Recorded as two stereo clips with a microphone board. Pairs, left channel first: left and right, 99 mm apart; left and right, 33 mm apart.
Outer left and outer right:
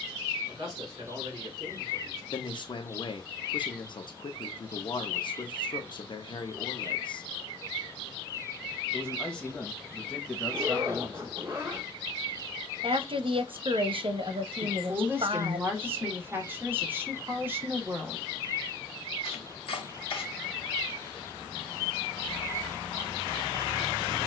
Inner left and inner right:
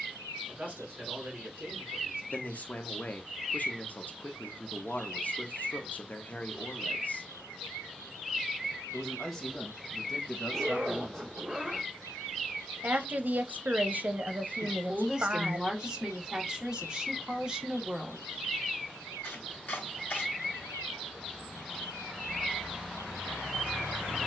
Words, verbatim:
Augustus had already obtained the footage. Then they swam away, pushing themselves quickly through the water with swift strokes of their hairy oar legs. It was an icy night. The Dinka does stop the water. After the expiration of a few minutes, the oldest and largest manufacturers of shoe polish in the world.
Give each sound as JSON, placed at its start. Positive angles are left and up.
{"t": 0.5, "sound": "a man speaking", "side_deg": -45, "distance_m": 3.5}
{"t": 2.3, "sound": "a man speaking", "side_deg": 55, "distance_m": 0.7}
{"t": 8.9, "sound": "a man speaking", "side_deg": 10, "distance_m": 0.8}
{"t": 10.5, "sound": "a zipper", "side_deg": -25, "distance_m": 1.5}
{"t": 12.8, "sound": "a woman speaking", "side_deg": -65, "distance_m": 0.6}
{"t": 14.6, "sound": "a woman speaking", "side_deg": -20, "distance_m": 1.3}
{"t": 19.2, "sound": "chopping", "side_deg": 70, "distance_m": 2.0}